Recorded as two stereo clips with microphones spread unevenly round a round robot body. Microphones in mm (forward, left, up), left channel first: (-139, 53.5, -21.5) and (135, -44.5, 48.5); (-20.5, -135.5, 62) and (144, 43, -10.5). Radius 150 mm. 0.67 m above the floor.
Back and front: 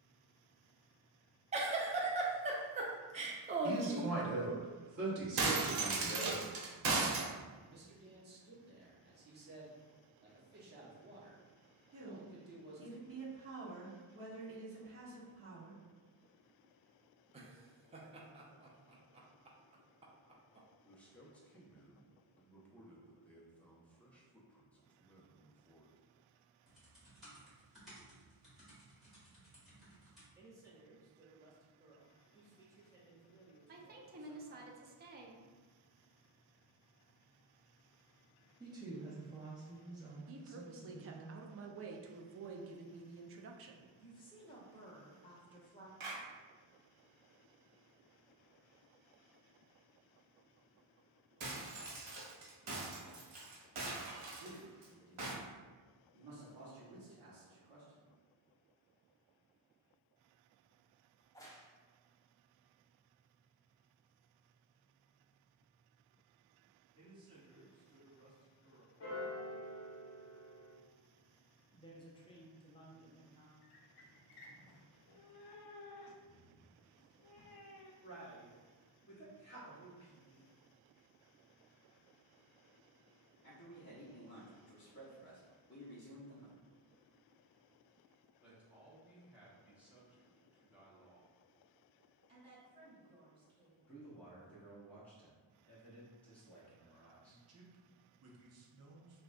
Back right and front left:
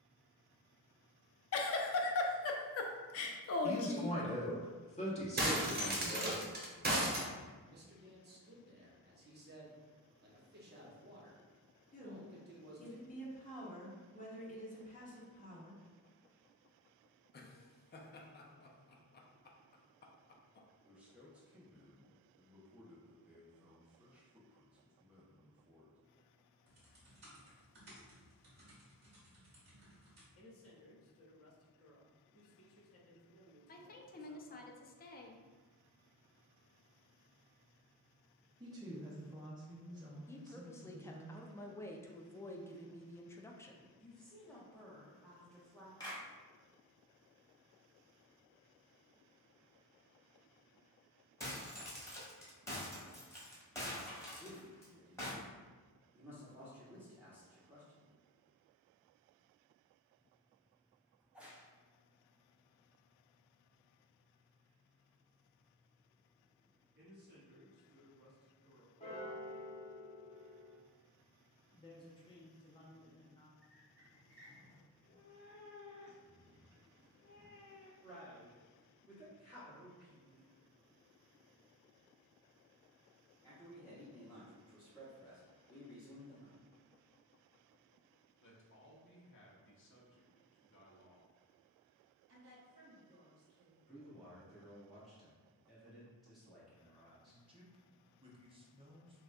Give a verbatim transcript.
Oh, he is quite old, thirty-six. Mister Dan stood there, as he said, like a fish out of water. All he could do was... If it be a power, whether it is a passive power. The scouts came in and reported that they had found fresh footprints of men on the floor. In the center stood a rustic girl, whose features had been familiar. I thanked him and decided to stay. He too has a philosophy of his own. He purposely kept out of my way to avoid giving me the introduction. You've seen a bird after flowers. You must have lost your wits to ask such a question. In the center stood a rustic girl. There's a tree to London at night. Rag with a capital P. After we had eaten lunch, which was spread for us, we resumed the hunt. Let all we have be subject to thy law. And that friend of yours came. Through the water, the girl watched him, evident dislike in her eyes. Jip with his nose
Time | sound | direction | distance
1.5 | a giggle | 95° right | 0.6 m
3.6 | a man speaking | 60° right | 1.4 m
5.4 | breaking glass | 5° right | 1.0 m
7.7 | a man speaking | 40° left | 1.1 m
11.9 | a woman speaking | 70° right | 1.6 m
17.3 | laughter | 95° right | 0.6 m
20.9 | a man speaking | 100° left | 0.6 m
26.7 | typing on a keyboard | 75° left | 1.7 m
30.4 | a man speaking | 110° right | 1.2 m
33.7 | a woman speaking | 75° right | 0.6 m
38.6 | a woman speaking | 70° left | 0.6 m
40.3 | a woman speaking | 30° right | 0.5 m
44.0 | a woman speaking | 120° left | 0.9 m
46.0 | a clap | 55° right | 1.7 m
51.4 | breaking glass | 55° right | 1.4 m
54.3 | a man speaking | 25° right | 1.1 m
61.2 | a crack | 105° left | 0.5 m
67.0 | a man speaking | 60° left | 1.7 m
69.0 | a piano | 150° left | 0.8 m
71.7 | a woman speaking | 145° left | 0.5 m
73.6 | a squeak | 155° left | 0.7 m
74.9 | a cat meowing | 170° left | 0.6 m
78.0 | a man speaking | 105° left | 1.7 m
83.4 | a man speaking | 130° left | 0.9 m
88.4 | a man speaking | 125° right | 0.8 m
92.3 | a woman speaking | 60° left | 1.5 m
93.9 | a man speaking | 105° left | 1.2 m
97.2 | a man speaking | 15° left | 0.8 m